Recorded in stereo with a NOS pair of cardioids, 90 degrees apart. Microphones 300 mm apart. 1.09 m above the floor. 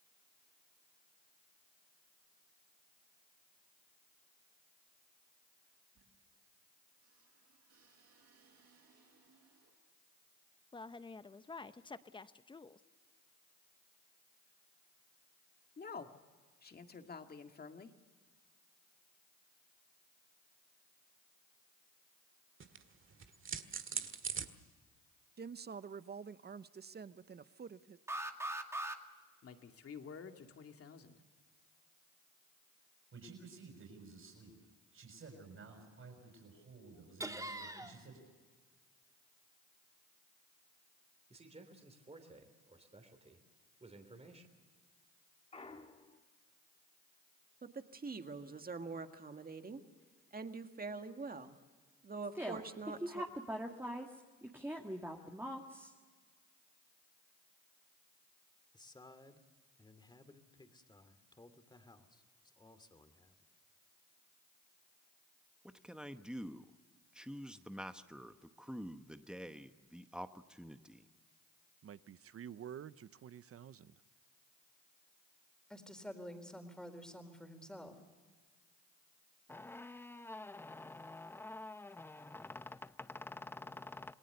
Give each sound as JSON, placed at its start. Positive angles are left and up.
{"t": 6.0, "sound": "a squeak", "azimuth_deg": -65, "distance_m": 9.5}
{"t": 10.7, "sound": "a woman speaking", "azimuth_deg": 15, "distance_m": 0.7}
{"t": 15.8, "sound": "a woman speaking", "azimuth_deg": 30, "distance_m": 2.0}
{"t": 22.6, "sound": "tearing paper", "azimuth_deg": -45, "distance_m": 1.6}
{"t": 25.4, "sound": "a woman speaking", "azimuth_deg": -35, "distance_m": 0.8}
{"t": 28.1, "sound": "an alarm", "azimuth_deg": -10, "distance_m": 2.0}
{"t": 29.4, "sound": "a man speaking", "azimuth_deg": 50, "distance_m": 2.5}
{"t": 33.1, "sound": "a man speaking", "azimuth_deg": -45, "distance_m": 6.5}
{"t": 37.2, "sound": "laughter", "azimuth_deg": -10, "distance_m": 3.5}
{"t": 41.3, "sound": "a man speaking", "azimuth_deg": -20, "distance_m": 3.0}
{"t": 45.5, "sound": "a clunk", "azimuth_deg": 20, "distance_m": 2.0}
{"t": 47.6, "sound": "a woman speaking", "azimuth_deg": -30, "distance_m": 1.8}
{"t": 52.2, "sound": "a woman speaking", "azimuth_deg": -5, "distance_m": 1.9}
{"t": 58.7, "sound": "a man speaking", "azimuth_deg": 15, "distance_m": 2.5}
{"t": 65.7, "sound": "a man speaking", "azimuth_deg": -5, "distance_m": 1.0}
{"t": 71.8, "sound": "a man speaking", "azimuth_deg": -50, "distance_m": 0.7}
{"t": 75.7, "sound": "a woman speaking", "azimuth_deg": 0, "distance_m": 4.0}
{"t": 79.5, "sound": "a squeak", "azimuth_deg": 10, "distance_m": 0.6}